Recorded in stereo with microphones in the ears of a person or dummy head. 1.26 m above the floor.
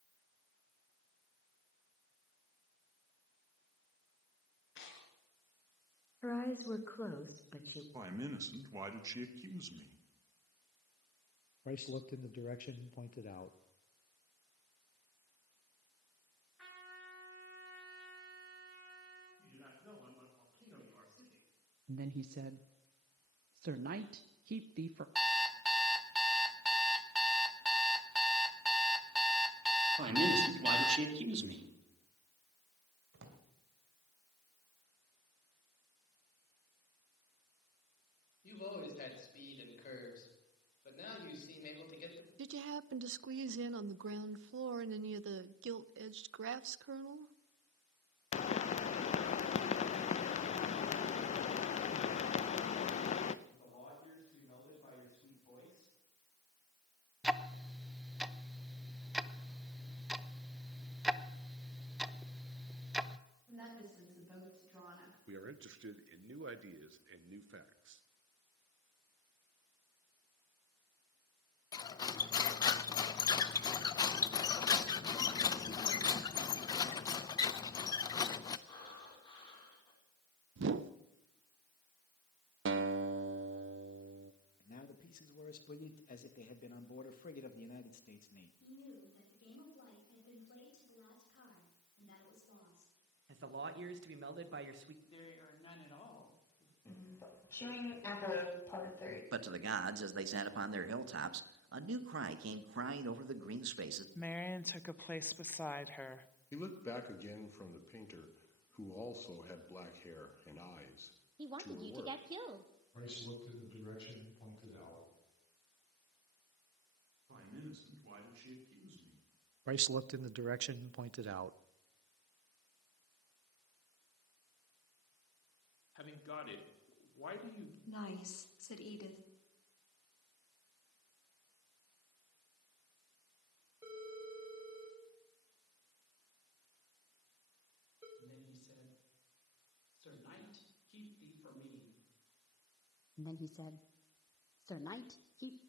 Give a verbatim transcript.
Her eyes were closed, but she... If I'm innocent, why did she accuse me? Bryce looked in the direction pointed out. You do not know on what volcano you are sitting. And then he said, Sir Knight, keep thee for... If I'm innocent, why did she accuse me? You've always had speed and curves, but now you seem able to get the... Did you happen to squeeze in on the ground floor in any of the gilt-edged graphs, Colonel? The law here to be melted by your sweet voice? From that distance, the boat's drawn up. We are interested in new ideas and new facts. Were as brilliant as if they had been on board a frigate of the United States Navy. He knew that the game of life had been played to the last card, and that it was lost. Is the law ears to be melted by your sweet... There are none at all. Shooting after part third. But to the gods, as they sat upon their hilltops, a new cry came crying over the green spaces. Marion took a place beside her. He looked back again from the painter, who also had black hair and eyes. He wanted you to get killed. Bryce looked in the direction pointed out. If I'm innocent, why did she accuse me? Bryce looked in the direction pointed out. Having got it, why do you... Nice, said Edith. And then he said, Sir Knight, keep thee for me. And then he said, Sir Knight, keep...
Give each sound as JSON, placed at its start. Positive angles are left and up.
{"t": 4.8, "sound": "tearing paper", "side_deg": 70, "distance_m": 4.0}
{"t": 6.2, "sound": "a woman speaking", "side_deg": 10, "distance_m": 1.6}
{"t": 7.9, "sound": "a man speaking", "side_deg": -20, "distance_m": 2.0}
{"t": 11.7, "sound": "a man speaking", "side_deg": 35, "distance_m": 0.6}
{"t": 16.6, "sound": "a trumpet", "side_deg": 0, "distance_m": 9.5}
{"t": 19.4, "sound": "a man speaking", "side_deg": -5, "distance_m": 7.0}
{"t": 21.9, "sound": "a woman speaking", "side_deg": -60, "distance_m": 0.7}
{"t": 25.1, "sound": "an alarm clock", "side_deg": -5, "distance_m": 1.3}
{"t": 30.0, "sound": "a man speaking", "side_deg": -40, "distance_m": 3.0}
{"t": 33.1, "sound": "a drawer", "side_deg": -70, "distance_m": 2.5}
{"t": 38.4, "sound": "a man speaking", "side_deg": 50, "distance_m": 6.0}
{"t": 42.4, "sound": "a woman speaking", "side_deg": -85, "distance_m": 0.7}
{"t": 48.3, "sound": "a pop", "side_deg": 40, "distance_m": 0.6}
{"t": 53.5, "sound": "a man speaking", "side_deg": 35, "distance_m": 7.5}
{"t": 57.2, "sound": "ticking", "side_deg": -5, "distance_m": 0.6}
{"t": 63.5, "sound": "a woman speaking", "side_deg": -10, "distance_m": 9.5}
{"t": 65.3, "sound": "a man speaking", "side_deg": -65, "distance_m": 1.2}
{"t": 71.7, "sound": "cutlery clinking", "side_deg": 25, "distance_m": 0.6}
{"t": 78.7, "sound": "breathing", "side_deg": 20, "distance_m": 4.0}
{"t": 80.6, "sound": "a whoosh", "side_deg": -80, "distance_m": 0.7}
{"t": 82.7, "sound": "a guitar", "side_deg": -65, "distance_m": 0.8}
{"t": 84.6, "sound": "a man speaking", "side_deg": 40, "distance_m": 1.4}
{"t": 88.6, "sound": "a woman speaking", "side_deg": 60, "distance_m": 7.0}
{"t": 93.3, "sound": "a man speaking", "side_deg": -55, "distance_m": 1.6}
{"t": 95.0, "sound": "a woman speaking", "side_deg": 30, "distance_m": 3.0}
{"t": 96.8, "sound": "chewing", "side_deg": 10, "distance_m": 1.5}
{"t": 99.3, "sound": "a man speaking", "side_deg": -80, "distance_m": 1.2}
{"t": 104.2, "sound": "a woman speaking", "side_deg": 5, "distance_m": 0.9}
{"t": 106.5, "sound": "a man speaking", "side_deg": 10, "distance_m": 1.6}
{"t": 111.4, "sound": "a woman speaking", "side_deg": -20, "distance_m": 0.9}
{"t": 112.9, "sound": "a man speaking", "side_deg": 30, "distance_m": 9.5}
{"t": 117.3, "sound": "a man speaking", "side_deg": -60, "distance_m": 3.0}
{"t": 119.7, "sound": "a man speaking", "side_deg": -80, "distance_m": 0.5}
{"t": 126.0, "sound": "a man speaking", "side_deg": 80, "distance_m": 2.5}
{"t": 127.9, "sound": "a woman speaking", "side_deg": 85, "distance_m": 2.5}
{"t": 133.8, "sound": "a phone ringing", "side_deg": -15, "distance_m": 5.0}
{"t": 138.2, "sound": "a woman speaking", "side_deg": 75, "distance_m": 5.0}
{"t": 143.2, "sound": "a woman speaking", "side_deg": 15, "distance_m": 0.7}